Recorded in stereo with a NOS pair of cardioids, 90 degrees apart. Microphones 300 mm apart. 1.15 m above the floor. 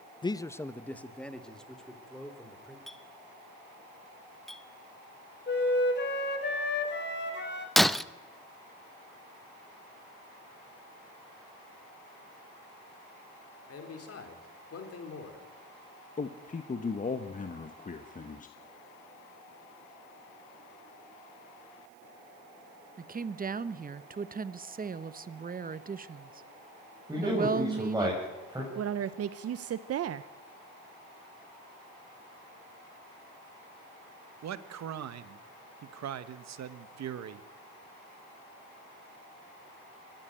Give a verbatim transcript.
These are some of the disadvantages which would flow from the print. And besides, one thing more. Oh, people do all manner of queer things. I came down here to attend a sale of some rare editions. We knew what these were like. What on earth makes you sit there? What crime? He cried in sudden fury.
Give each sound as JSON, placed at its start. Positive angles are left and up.
{"t": 0.2, "sound": "a man speaking", "azimuth_deg": 15, "distance_m": 0.6}
{"t": 2.9, "sound": "a clink", "azimuth_deg": 0, "distance_m": 1.3}
{"t": 5.5, "sound": "a flute", "azimuth_deg": 35, "distance_m": 3.0}
{"t": 7.8, "sound": "breaking glass", "azimuth_deg": 0, "distance_m": 0.6}
{"t": 13.7, "sound": "a man speaking", "azimuth_deg": 55, "distance_m": 4.0}
{"t": 16.2, "sound": "a man speaking", "azimuth_deg": 25, "distance_m": 1.2}
{"t": 23.0, "sound": "a woman speaking", "azimuth_deg": -30, "distance_m": 0.9}
{"t": 27.1, "sound": "a man speaking", "azimuth_deg": -10, "distance_m": 6.5}
{"t": 28.8, "sound": "a woman speaking", "azimuth_deg": -55, "distance_m": 0.8}
{"t": 34.4, "sound": "a man speaking", "azimuth_deg": -60, "distance_m": 1.3}